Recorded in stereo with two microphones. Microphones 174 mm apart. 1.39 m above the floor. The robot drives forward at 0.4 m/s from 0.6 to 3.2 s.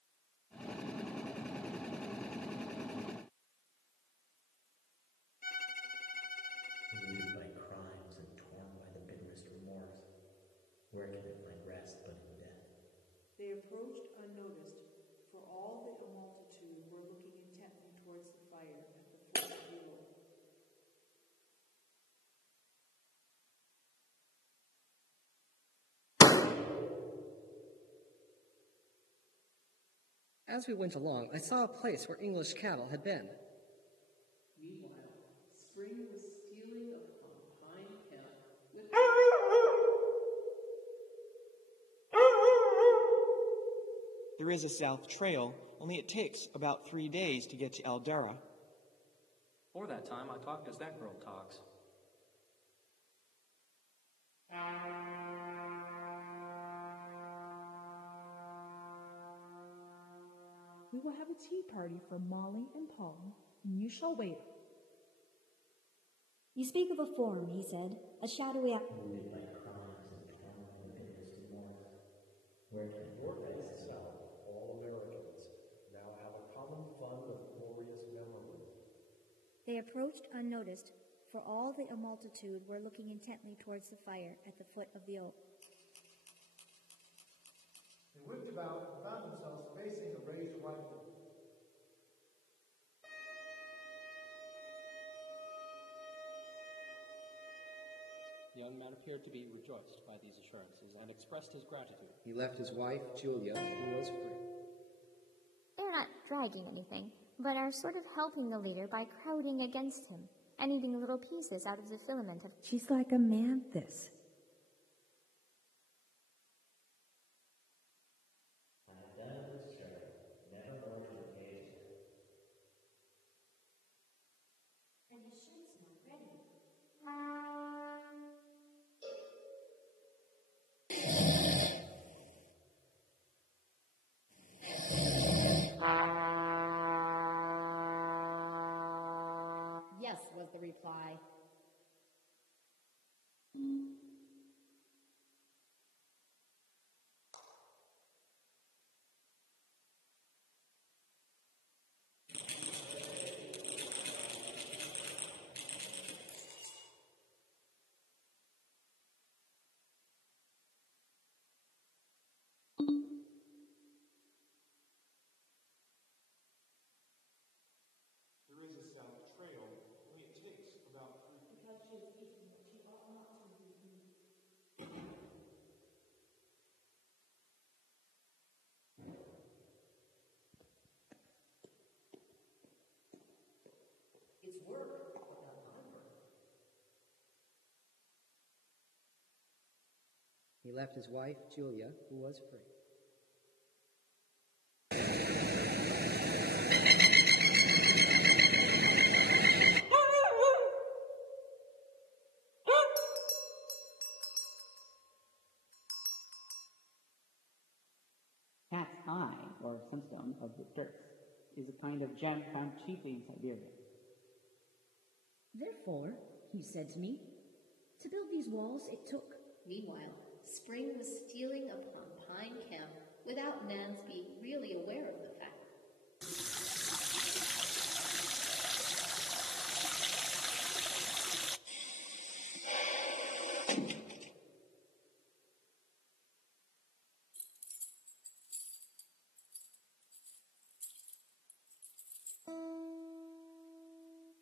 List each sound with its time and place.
5.4 s a violin: 55° left (ahead or behind), 0.6 m
6.9 s a man speaking: 80° left, 5.5 m
13.4 s a woman speaking: 55° left (ahead or behind), 3.5 m
19.4 s breaking glass: 70° right (ahead or behind), 2 m
26.2 s a door slam: 20° left (ahead or behind), 0.9 m
30.5 s a man speaking: 75° right (ahead or behind), 0.7 m
34.6 s a woman speaking: 65° left (ahead or behind), 3.5 m
38.9 s a dog barking: 5° left (ahead or behind), 3 m
44.4 s a man speaking: 45° left (ahead or behind), 0.6 m
49.7 s a man speaking: 5° left (ahead or behind), 2.5 m
54.5 s a trumpet: 50° left (ahead or behind), 7.5 m
60.9 s a woman speaking: 65° left (ahead or behind), 0.6 m
66.6 s a woman speaking: 35° right (ahead or behind), 0.9 m
68.9 s a man speaking: 70° left (ahead or behind), 6 m
73.1 s a man speaking: 60° left (ahead or behind), 5.5 m
79.7 s a woman speaking: 60° right (ahead or behind), 0.6 m
85.6 s scissors: 45° left (ahead or behind), 8.5 m
88.1 s a man speaking: 20° right (ahead or behind), 9 m
93.0 s a violin: centre (ahead or behind), 9.5 m
98.5 s a man speaking: 40° right (ahead or behind), 1.5 m
102.2 s a man speaking: 80° right, 1.7 m
103.5 s a guitar: 30° left (ahead or behind), 6 m
105.8 s a woman speaking: 20° right (ahead or behind), 0.7 m
112.6 s a woman speaking: 10° right (ahead or behind), 0.6 m
118.9 s a man speaking: 45° left (ahead or behind), 7 m
125.1 s a woman speaking: 65° left (ahead or behind), 9 m
127.0 s a trumpet: 20° left (ahead or behind), 4.5 m
129.0 s a cowbell: 30° right (ahead or behind), 9.5 m
130.9 s snoring: 50° left (ahead or behind), 0.7 m
135.8 s a trumpet: 30° right (ahead or behind), 1.3 m
139.9 s a woman speaking: 50° right (ahead or behind), 1.2 m
143.5 s a ringtone: 65° left (ahead or behind), 9.5 m
147.3 s a clap: 85° left, 6.5 m
152.3 s a bell: 70° right (ahead or behind), 8 m
156.3 s a clink: 65° left (ahead or behind), 7.5 m
162.8 s a ringtone: 35° left (ahead or behind), 0.8 m
168.5 s a man speaking: 35° right (ahead or behind), 6 m
171.5 s a woman speaking: 70° right (ahead or behind), 7 m
174.8 s a thud: 50° right (ahead or behind), 6.5 m
179.0 s a thud: 65° right (ahead or behind), 7 m
180.5 s footsteps: 30° left (ahead or behind), 1.6 m; by 185.2 s 75° right (ahead or behind), 6.5 m
184.4 s a man speaking: 55° left (ahead or behind), 7.5 m
190.6 s a man speaking: 80° right, 0.7 m
194.9 s a bird: 75° right (ahead or behind), 0.7 m
199.9 s a dog barking: 35° right (ahead or behind), 1.1 m
203.0 s a bell: 65° left (ahead or behind), 2 m
208.7 s a man speaking: 35° left (ahead or behind), 1.0 m
215.5 s a woman speaking: 75° right (ahead or behind), 0.8 m
219.7 s a woman speaking: 55° left (ahead or behind), 3 m
226.2 s a running tap: 5° right (ahead or behind), 0.5 m
231.7 s a pop: 45° left (ahead or behind), 1.0 m
237.3 s keys jangling: 40° left (ahead or behind), 2 m
242.5 s a guitar: 25° right (ahead or behind), 1.5 m